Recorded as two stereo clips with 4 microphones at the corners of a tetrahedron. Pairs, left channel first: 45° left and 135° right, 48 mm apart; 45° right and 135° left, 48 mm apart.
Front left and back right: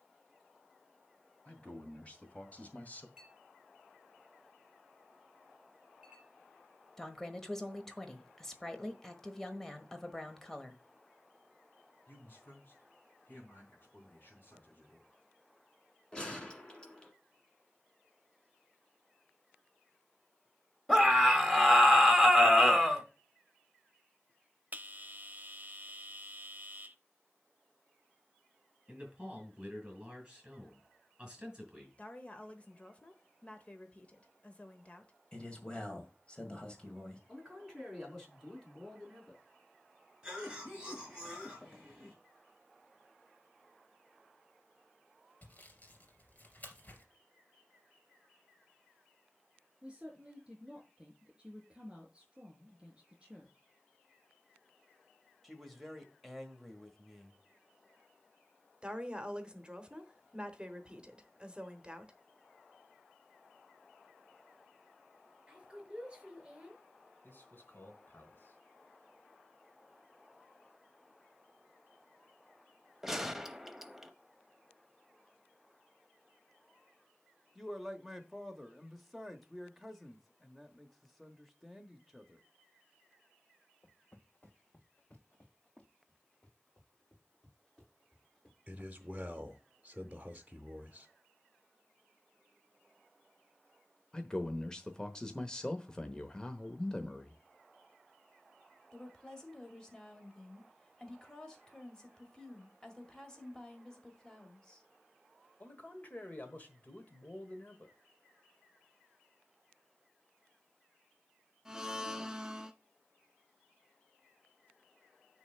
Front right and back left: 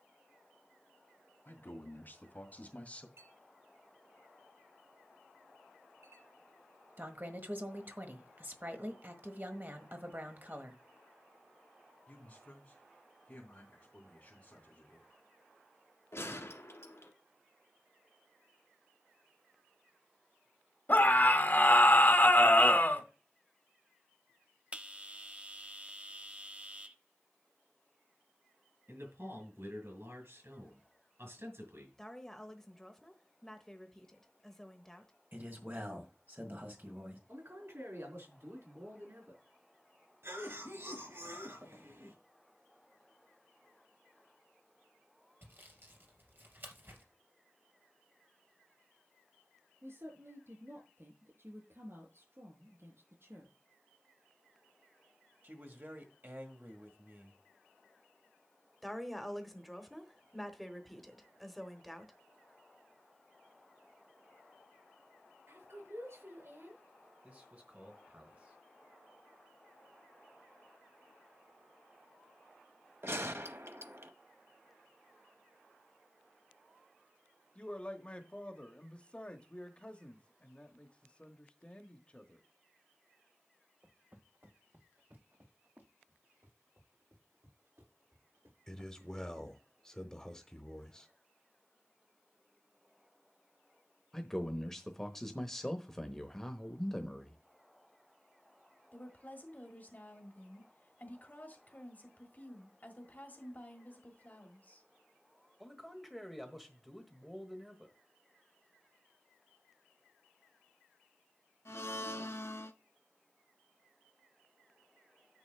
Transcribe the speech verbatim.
I'd go and nurse the foxes myself. Don Greenidge was only twenty, a sprightly, active young man of a brown color. You must first hear my explanation, such as it is. In the palm glittered a large stone, ostensibly. Daria Alexandrovna? Matvey repeated, as though in doubt. It is well, said the husky voice. On the contrary, I must do it more than ever. We certainly did not think that she would come out strong against the church. She was very angry with me. Daria Alexandrovna? Matvey repeated, as though in doubt. I have good news for you, Anne. This was called Palace. You are like my father, and besides, we are cousins, and that makes us understand each other. It is well, said the husky voice. I'd go and nurse the foxes myself if I knew how, wouldn't I, Marie? There were pleasant odors now and then, and he crossed currents of perfume as though passing by invisible flowers. On the contrary, I must do it more than ever.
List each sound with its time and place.
1.4 s a man speaking: 15° right, 2.5 m; by 3.1 s 10° left, 1.7 m
3.2 s a clink: 145° left, 5 m
7.0 s a woman speaking: 120° left, 1.3 m
12.1 s a man speaking: 15° left, 3 m
16.1 s a gunshot: 25° right, 1.6 m
20.9 s a scream: 35° right, 1.7 m
24.7 s a bell: 170° right, 0.6 m
28.9 s a man speaking: 150° left, 5 m
32.0 s a woman speaking: 30° left, 0.9 m
35.3 s a man speaking: 105° left, 1.9 m
37.3 s a man speaking: 135° left, 4.5 m
40.2 s a cough: 150° left, 5.5 m
45.4 s sawing: 100° left, 2.5 m
49.8 s a woman speaking: 160° left, 6 m
55.4 s a man speaking: 135° left, 1.4 m
58.8 s a woman speaking: 130° right, 1.1 m
65.5 s a woman speaking: 155° left, 6.5 m
67.2 s a man speaking: 85° left, 2.5 m
73.0 s a gunshot: 145° left, 0.7 m
77.5 s a man speaking: 50° right, 0.9 m
83.8 s footsteps: 85° left, 1.8 m; by 89.6 s 135° left, 5 m
88.7 s a man speaking: 110° right, 0.9 m
94.1 s a man speaking: 15° left, 0.9 m
98.9 s a woman speaking: 25° right, 1.8 m
105.6 s a man speaking: 50° left, 1.6 m
111.7 s a blender: 60° right, 0.7 m